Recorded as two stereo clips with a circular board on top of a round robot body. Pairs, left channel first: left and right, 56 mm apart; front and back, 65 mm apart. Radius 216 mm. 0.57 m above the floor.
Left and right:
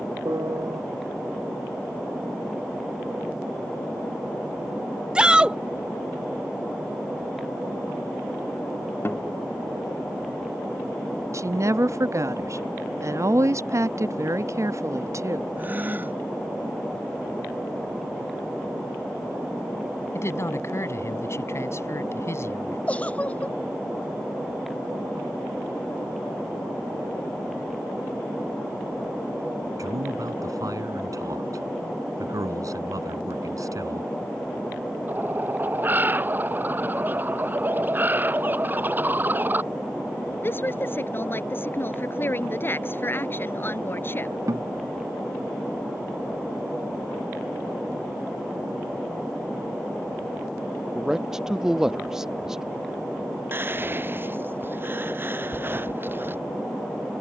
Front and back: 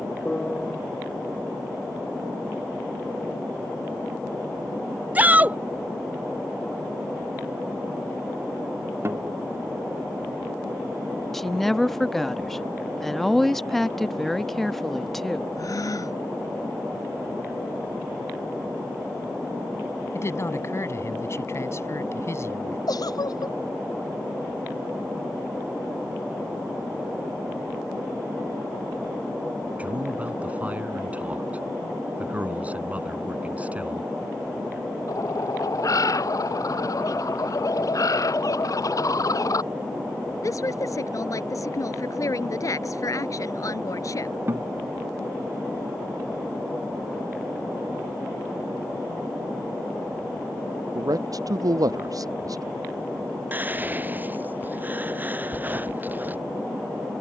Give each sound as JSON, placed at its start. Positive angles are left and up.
{"t": 0.2, "sound": "a piano", "azimuth_deg": -75}
{"t": 5.2, "sound": "a shout", "azimuth_deg": -145}
{"t": 9.1, "sound": "a guitar", "azimuth_deg": 135}
{"t": 11.3, "sound": "a woman speaking", "azimuth_deg": -85}
{"t": 15.6, "sound": "a gasp", "azimuth_deg": -35}
{"t": 20.1, "sound": "a man speaking", "azimuth_deg": 50}
{"t": 22.9, "sound": "a giggle", "azimuth_deg": 20}
{"t": 29.8, "sound": "a man speaking", "azimuth_deg": -110}
{"t": 35.1, "sound": "a bird", "azimuth_deg": -35}
{"t": 40.4, "sound": "a woman speaking", "azimuth_deg": 40}
{"t": 44.5, "sound": "a guitar", "azimuth_deg": -125}
{"t": 51.0, "sound": "a man speaking", "azimuth_deg": -170}
{"t": 53.5, "sound": "whispering", "azimuth_deg": -125}